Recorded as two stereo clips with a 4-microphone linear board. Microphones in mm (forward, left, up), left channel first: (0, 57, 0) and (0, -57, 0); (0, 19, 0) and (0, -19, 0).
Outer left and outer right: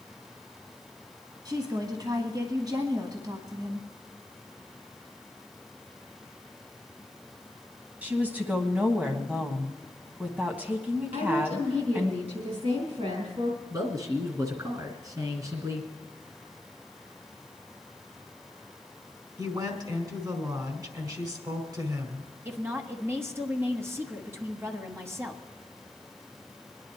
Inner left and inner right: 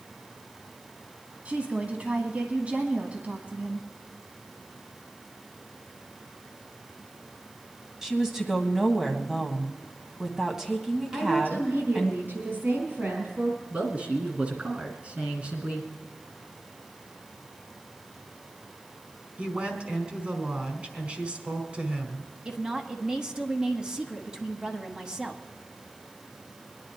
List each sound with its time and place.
1.4 s a woman speaking: 35° right (ahead or behind), 1.4 m
8.0 s a woman speaking: 15° right (ahead or behind), 1.3 m
11.1 s a woman speaking: 65° right (ahead or behind), 5 m
13.7 s a man speaking: 30° right (ahead or behind), 2.5 m
19.4 s a woman speaking: 35° right (ahead or behind), 1.8 m
22.4 s a woman speaking: 25° right (ahead or behind), 1.1 m